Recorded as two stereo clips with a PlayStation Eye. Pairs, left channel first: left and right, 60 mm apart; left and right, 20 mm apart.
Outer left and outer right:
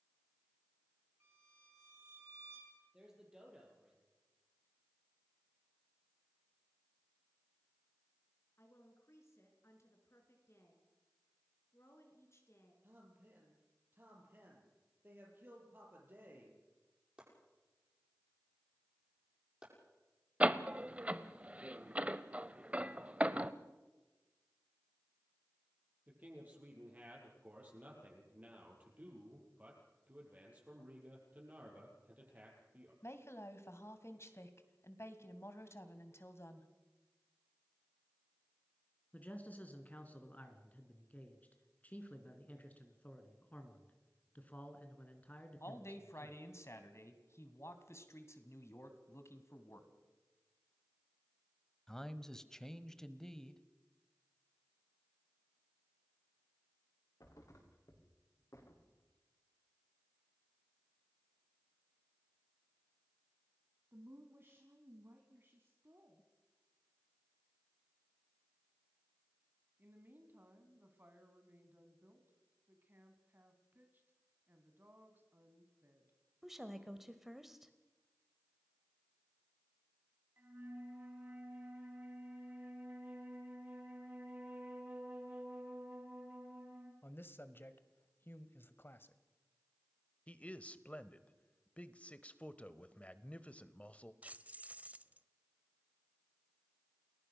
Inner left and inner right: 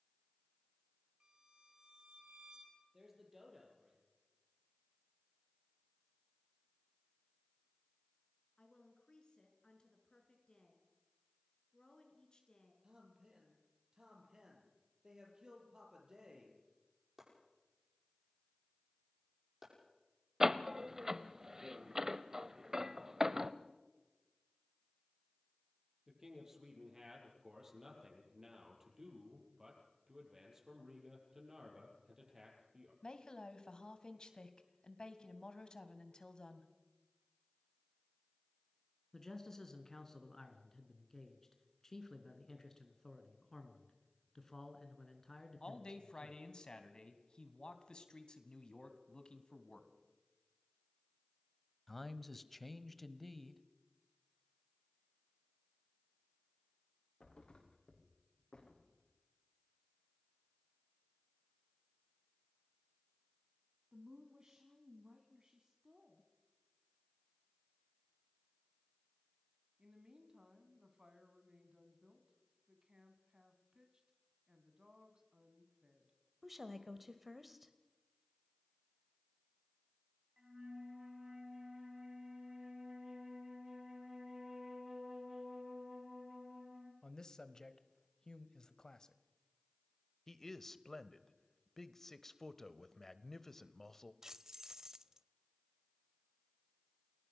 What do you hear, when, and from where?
1.2 s a violin: 55° right (ahead or behind), 6.5 m
2.9 s a man speaking: 15° right (ahead or behind), 7 m
8.6 s a woman speaking: 50° left (ahead or behind), 4.5 m
12.8 s a man speaking: 40° right (ahead or behind), 6 m
17.2 s chopping: 15° right (ahead or behind), 8 m
20.4 s a door slam: 25° right (ahead or behind), 0.9 m
26.1 s a man speaking: 25° right (ahead or behind), 7 m
33.0 s a woman speaking: 50° left (ahead or behind), 2.0 m
39.1 s a man speaking: 25° left (ahead or behind), 3 m
45.6 s a man speaking: 50° left (ahead or behind), 2.5 m
51.9 s a man speaking: 10° left (ahead or behind), 1.2 m
57.2 s a thud: 65° left (ahead or behind), 5 m
63.9 s a woman speaking: 35° right (ahead or behind), 2 m
69.8 s a woman speaking: 35° right (ahead or behind), 2.5 m
76.4 s a woman speaking: 5° right (ahead or behind), 1.1 m
80.4 s a flute: 35° right (ahead or behind), 7 m
87.0 s a man speaking: 35° left (ahead or behind), 1.3 m
90.3 s a man speaking: 20° left (ahead or behind), 1.0 m
94.2 s keys jangling: 25° right (ahead or behind), 0.6 m